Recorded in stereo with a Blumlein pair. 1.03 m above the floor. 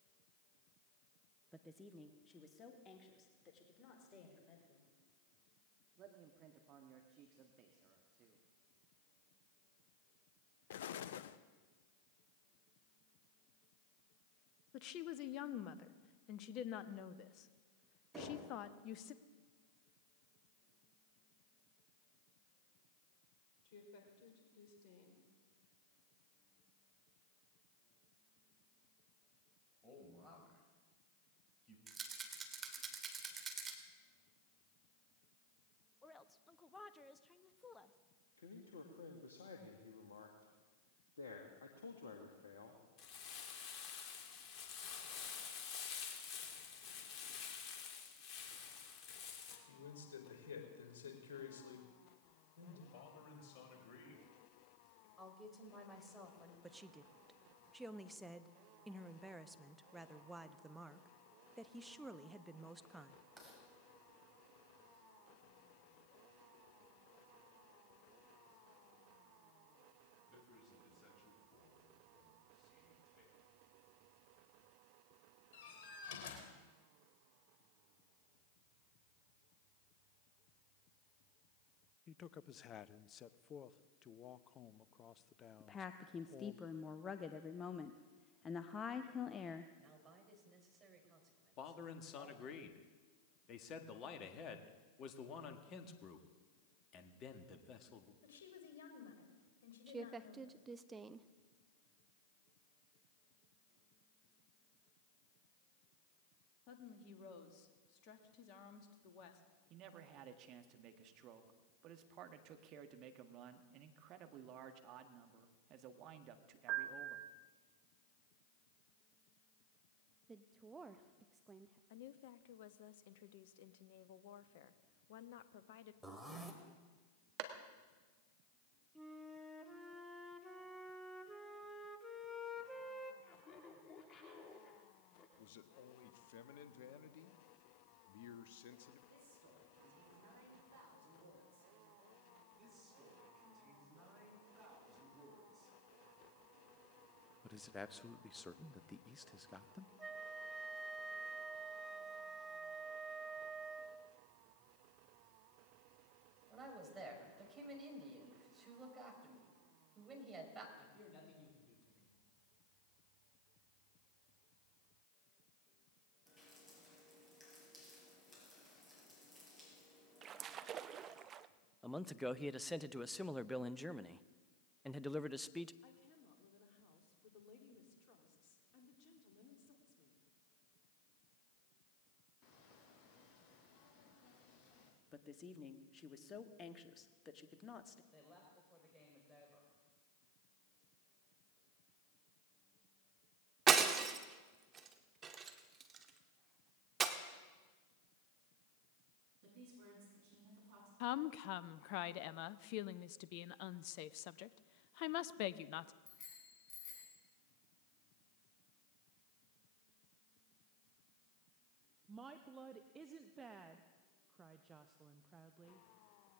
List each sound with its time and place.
1.5 s a woman speaking: 5° right, 0.9 m; by 4.9 s 30° left, 4.5 m
6.0 s a man speaking: 35° right, 1.6 m
10.7 s an explosion: 60° left, 0.7 m
14.7 s a woman speaking: 35° left, 1.2 m
18.1 s knocking: 15° right, 8 m
23.6 s a woman speaking: 45° left, 4.5 m
29.8 s a man speaking: 10° left, 5.5 m
31.9 s a rattle: 20° right, 2 m
36.0 s a woman speaking: 10° left, 1.1 m
38.4 s a man speaking: 65° left, 1.8 m
43.0 s crumpling: 35° left, 3.5 m
49.7 s a man speaking: 60° left, 4 m
52.9 s a man speaking: 45° left, 5 m
55.2 s a woman speaking: 10° left, 4 m
56.6 s a woman speaking: 10° right, 0.9 m
63.4 s writing: 10° right, 6.5 m
70.3 s a man speaking: 20° left, 7 m
75.5 s a door slam: 55° left, 3.5 m
82.1 s a man speaking: 25° left, 0.7 m
85.6 s a woman speaking: 20° left, 0.8 m
89.8 s a man speaking: 25° right, 4 m
91.6 s a man speaking: 30° left, 1.9 m
98.2 s a woman speaking: 60° left, 3.5 m
99.9 s a woman speaking: 15° right, 0.8 m
106.7 s a woman speaking: 40° left, 2 m
109.7 s a man speaking: 40° right, 1.6 m
116.7 s a piano: 40° right, 1.2 m
120.3 s a woman speaking: 15° right, 0.7 m
121.9 s a woman speaking: 55° left, 1.0 m
126.0 s a zipper: straight ahead, 2.5 m
127.4 s a clap: 45° right, 1.7 m
128.9 s a flute: straight ahead, 1.6 m
133.2 s laughter: 25° left, 2 m
135.4 s a man speaking: 55° left, 1.2 m
139.1 s a man speaking: 65° right, 6.5 m
142.6 s a man speaking: 20° right, 9.5 m
147.4 s a man speaking: 5° left, 0.8 m
150.0 s a flute: 15° right, 0.6 m
156.5 s a man speaking: 20° right, 4.5 m
160.8 s a man speaking: 15° left, 10 m
166.3 s dripping: 5° left, 6.5 m
170.2 s a splash: 30° right, 0.6 m
171.8 s a man speaking: straight ahead, 0.7 m
175.8 s a woman speaking: 40° left, 3.5 m
182.4 s footsteps: 35° left, 5.5 m
185.1 s a woman speaking: 20° left, 1.5 m
188.1 s a woman speaking: straight ahead, 4 m
193.7 s breaking glass: 25° right, 1.3 m
199.4 s a woman speaking: 50° right, 8.5 m
201.0 s a woman speaking: 45° left, 0.5 m
206.1 s a bicycle bell: 25° left, 7 m
212.1 s a woman speaking: 20° right, 0.9 m